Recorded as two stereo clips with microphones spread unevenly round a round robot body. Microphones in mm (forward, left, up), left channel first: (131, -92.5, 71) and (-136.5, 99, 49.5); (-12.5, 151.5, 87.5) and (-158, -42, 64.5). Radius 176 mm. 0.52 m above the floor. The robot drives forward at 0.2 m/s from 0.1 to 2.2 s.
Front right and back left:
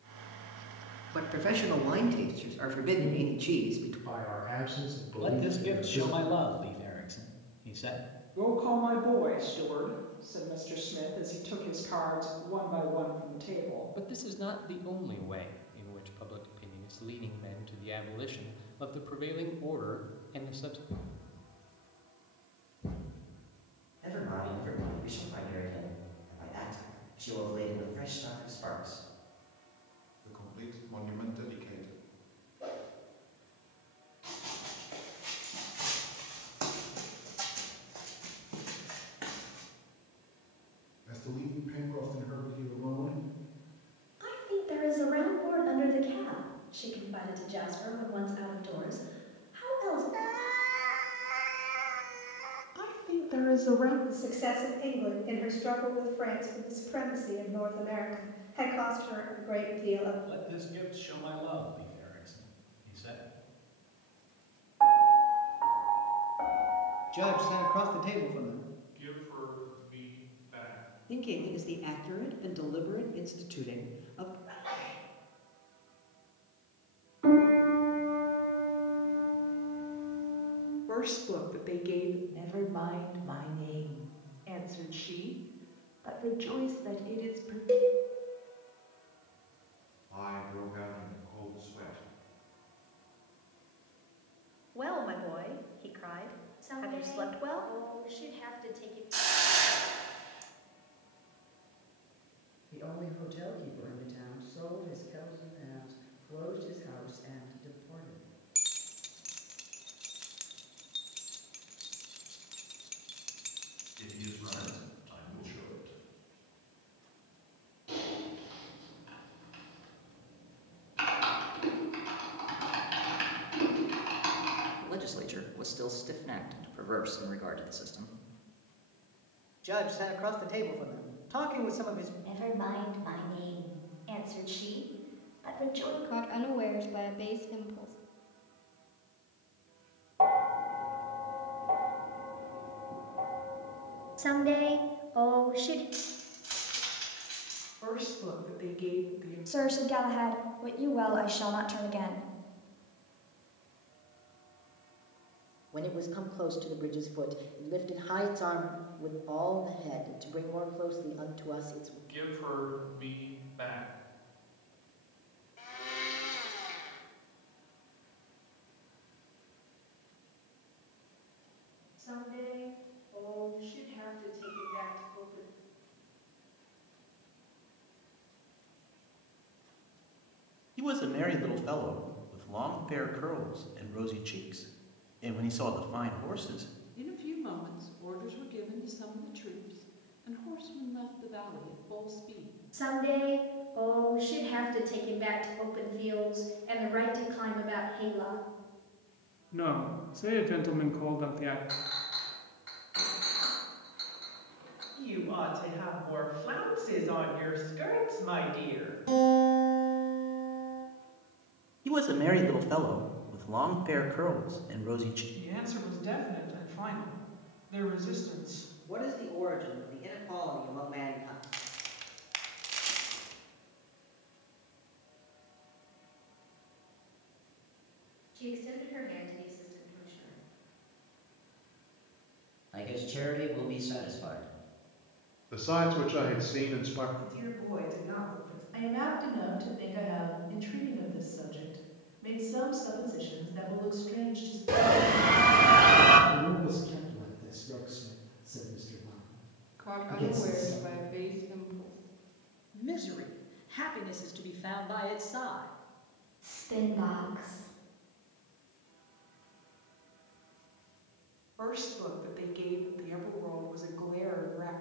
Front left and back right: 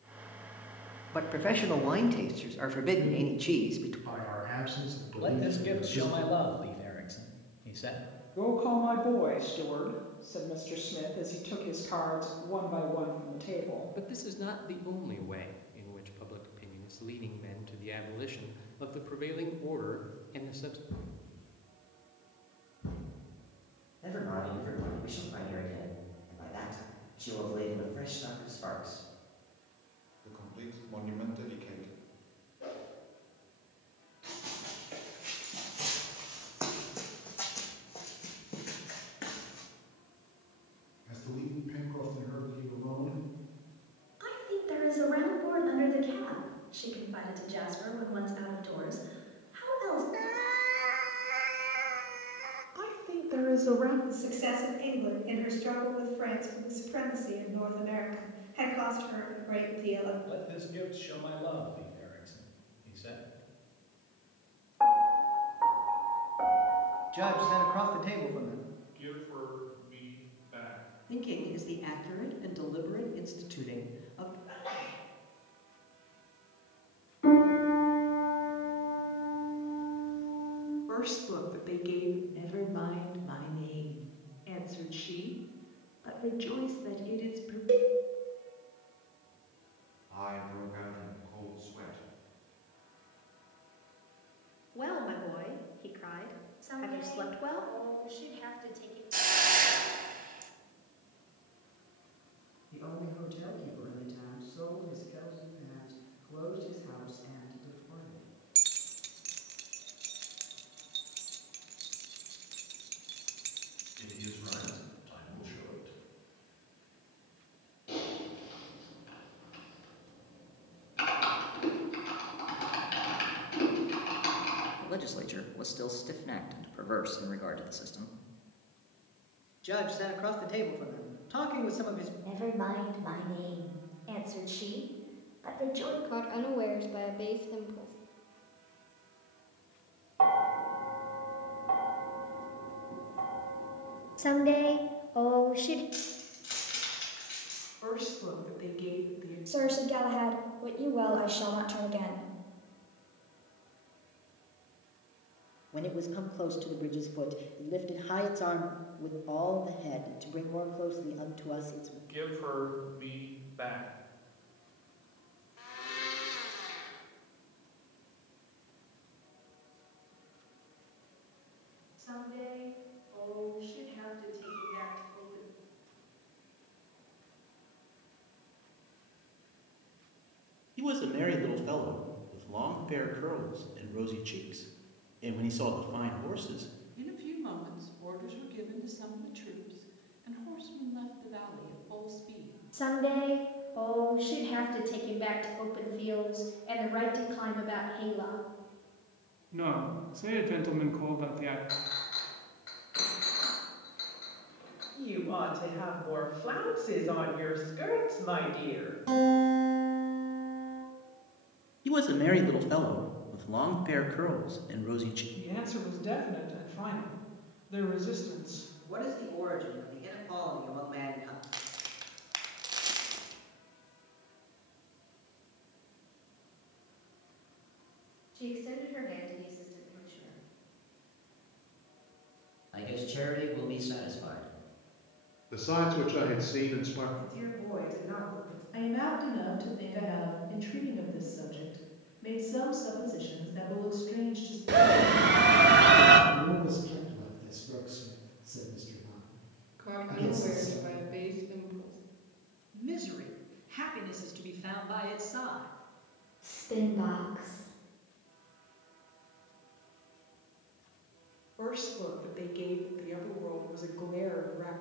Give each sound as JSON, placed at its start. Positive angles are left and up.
{"t": 1.1, "sound": "a man speaking", "azimuth_deg": 135, "distance_m": 1.0}
{"t": 3.0, "sound": "a man speaking", "azimuth_deg": -140, "distance_m": 4.0}
{"t": 5.2, "sound": "a man speaking", "azimuth_deg": 30, "distance_m": 1.0}
{"t": 8.4, "sound": "a woman speaking", "azimuth_deg": 110, "distance_m": 1.2}
{"t": 13.9, "sound": "a man speaking", "azimuth_deg": 35, "distance_m": 0.7}
{"t": 20.9, "sound": "a thud", "azimuth_deg": 40, "distance_m": 2.0}
{"t": 24.0, "sound": "a man speaking", "azimuth_deg": 125, "distance_m": 3.0}
{"t": 30.2, "sound": "a man speaking", "azimuth_deg": 175, "distance_m": 2.5}
{"t": 32.6, "sound": "a whoosh", "azimuth_deg": 65, "distance_m": 2.5}
{"t": 34.2, "sound": "running footsteps", "azimuth_deg": -175, "distance_m": 3.5}
{"t": 41.1, "sound": "a man speaking", "azimuth_deg": 45, "distance_m": 2.0}
{"t": 44.2, "sound": "a woman speaking", "azimuth_deg": -145, "distance_m": 3.0}
{"t": 50.1, "sound": "a cat meowing", "azimuth_deg": 180, "distance_m": 0.6}
{"t": 52.8, "sound": "a woman speaking", "azimuth_deg": -100, "distance_m": 1.0}
{"t": 54.0, "sound": "a woman speaking", "azimuth_deg": -120, "distance_m": 3.0}
{"t": 60.2, "sound": "a man speaking", "azimuth_deg": 95, "distance_m": 2.5}
{"t": 64.8, "sound": "a piano", "azimuth_deg": 150, "distance_m": 1.6}
{"t": 67.1, "sound": "a man speaking", "azimuth_deg": -70, "distance_m": 1.1}
{"t": 69.0, "sound": "a man speaking", "azimuth_deg": 175, "distance_m": 4.5}
{"t": 71.1, "sound": "a man speaking", "azimuth_deg": 30, "distance_m": 1.3}
{"t": 74.5, "sound": "a sneeze", "azimuth_deg": 120, "distance_m": 2.5}
{"t": 77.2, "sound": "a piano", "azimuth_deg": 95, "distance_m": 3.5}
{"t": 80.9, "sound": "a woman speaking", "azimuth_deg": 30, "distance_m": 1.5}
{"t": 82.3, "sound": "a woman speaking", "azimuth_deg": 65, "distance_m": 1.6}
{"t": 87.7, "sound": "a cowbell", "azimuth_deg": -155, "distance_m": 2.5}
{"t": 90.1, "sound": "a man speaking", "azimuth_deg": -160, "distance_m": 3.0}
{"t": 94.8, "sound": "a woman speaking", "azimuth_deg": 70, "distance_m": 1.3}
{"t": 96.6, "sound": "a woman speaking", "azimuth_deg": -130, "distance_m": 1.7}
{"t": 99.1, "sound": "a hiss", "azimuth_deg": -175, "distance_m": 0.8}
{"t": 102.7, "sound": "a woman speaking", "azimuth_deg": 50, "distance_m": 3.0}
{"t": 108.5, "sound": "keys jangling", "azimuth_deg": -130, "distance_m": 0.5}
{"t": 114.0, "sound": "a man speaking", "azimuth_deg": 80, "distance_m": 3.5}
{"t": 117.9, "sound": "typing on a keyboard", "azimuth_deg": 100, "distance_m": 3.0}
{"t": 124.8, "sound": "a man speaking", "azimuth_deg": 95, "distance_m": 1.0}
{"t": 129.6, "sound": "a man speaking", "azimuth_deg": 70, "distance_m": 1.2}
{"t": 132.2, "sound": "a woman speaking", "azimuth_deg": 155, "distance_m": 2.5}
{"t": 136.0, "sound": "a woman speaking", "azimuth_deg": 10, "distance_m": 0.8}
{"t": 140.2, "sound": "a bell", "azimuth_deg": -145, "distance_m": 1.1}
{"t": 144.2, "sound": "a woman speaking", "azimuth_deg": 110, "distance_m": 0.9}
{"t": 145.9, "sound": "keys jangling", "azimuth_deg": 95, "distance_m": 2.0}
{"t": 147.8, "sound": "a woman speaking", "azimuth_deg": 60, "distance_m": 3.0}
{"t": 149.5, "sound": "a woman speaking", "azimuth_deg": -130, "distance_m": 1.3}
{"t": 155.7, "sound": "a man speaking", "azimuth_deg": 90, "distance_m": 0.9}
{"t": 162.1, "sound": "a man speaking", "azimuth_deg": 155, "distance_m": 2.5}
{"t": 165.6, "sound": "a blender", "azimuth_deg": 35, "distance_m": 0.8}
{"t": 172.0, "sound": "a woman speaking", "azimuth_deg": -145, "distance_m": 4.0}
{"t": 174.4, "sound": "a cat meowing", "azimuth_deg": -175, "distance_m": 2.5}
{"t": 180.8, "sound": "a man speaking", "azimuth_deg": -135, "distance_m": 1.1}
{"t": 187.0, "sound": "a woman speaking", "azimuth_deg": -115, "distance_m": 1.3}
{"t": 192.7, "sound": "a woman speaking", "azimuth_deg": 120, "distance_m": 1.6}
{"t": 199.5, "sound": "a woman speaking", "azimuth_deg": -95, "distance_m": 1.0}
{"t": 201.7, "sound": "a clink", "azimuth_deg": 90, "distance_m": 2.0}
{"t": 204.9, "sound": "a woman speaking", "azimuth_deg": 130, "distance_m": 2.5}
{"t": 209.1, "sound": "a guitar", "azimuth_deg": -150, "distance_m": 1.4}
{"t": 211.8, "sound": "a man speaking", "azimuth_deg": 70, "distance_m": 0.9}
{"t": 215.3, "sound": "a woman speaking", "azimuth_deg": 120, "distance_m": 2.5}
{"t": 218.9, "sound": "a man speaking", "azimuth_deg": -120, "distance_m": 1.8}
{"t": 221.4, "sound": "a crack", "azimuth_deg": 160, "distance_m": 1.0}
{"t": 228.3, "sound": "a woman speaking", "azimuth_deg": 125, "distance_m": 3.0}
{"t": 232.7, "sound": "a man speaking", "azimuth_deg": 55, "distance_m": 3.0}
{"t": 235.5, "sound": "a man speaking", "azimuth_deg": 55, "distance_m": 1.0}
{"t": 237.2, "sound": "a woman speaking", "azimuth_deg": 95, "distance_m": 4.0}
{"t": 238.7, "sound": "a woman speaking", "azimuth_deg": 90, "distance_m": 4.0}
{"t": 244.7, "sound": "a scream", "azimuth_deg": -160, "distance_m": 1.1}
{"t": 246.3, "sound": "a man speaking", "azimuth_deg": -130, "distance_m": 3.0}
{"t": 249.8, "sound": "a woman speaking", "azimuth_deg": -140, "distance_m": 1.6}
{"t": 252.7, "sound": "a man speaking", "azimuth_deg": -105, "distance_m": 1.3}
{"t": 256.4, "sound": "a woman speaking", "azimuth_deg": 115, "distance_m": 2.0}
{"t": 261.6, "sound": "a woman speaking", "azimuth_deg": 110, "distance_m": 2.5}